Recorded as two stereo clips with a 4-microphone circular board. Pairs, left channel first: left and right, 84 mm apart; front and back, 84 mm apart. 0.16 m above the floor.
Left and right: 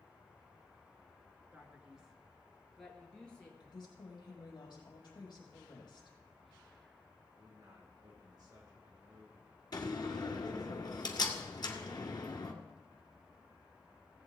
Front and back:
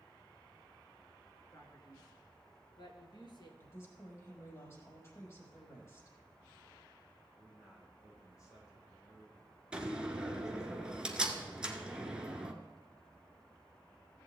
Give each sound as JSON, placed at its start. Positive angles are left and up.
{"t": 1.5, "sound": "a man speaking", "azimuth_deg": -25, "distance_m": 2.5}
{"t": 3.6, "sound": "a woman speaking", "azimuth_deg": 60, "distance_m": 5.0}
{"t": 7.3, "sound": "a man speaking", "azimuth_deg": -50, "distance_m": 6.5}
{"t": 9.7, "sound": "a door slam", "azimuth_deg": 105, "distance_m": 1.6}